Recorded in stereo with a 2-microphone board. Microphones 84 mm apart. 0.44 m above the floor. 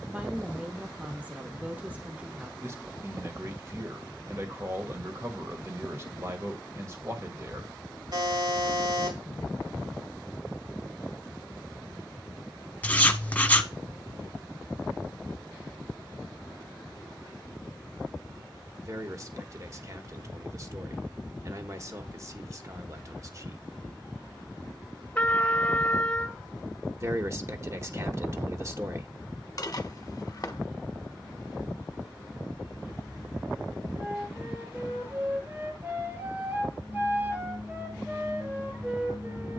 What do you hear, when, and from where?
0.1 s a woman speaking: 20° right (ahead or behind), 0.9 m
2.6 s a man speaking: 35° right (ahead or behind), 1.8 m
8.1 s a buzzer: 55° right (ahead or behind), 3 m
12.8 s writing: 20° left (ahead or behind), 0.9 m
18.9 s a man speaking: 40° right (ahead or behind), 1.1 m
25.1 s a trumpet: 15° left (ahead or behind), 1.6 m
27.0 s a man speaking: 35° right (ahead or behind), 1.0 m
29.6 s dishes clattering: 45° left (ahead or behind), 1.0 m
34.0 s a flute: 25° right (ahead or behind), 2.5 m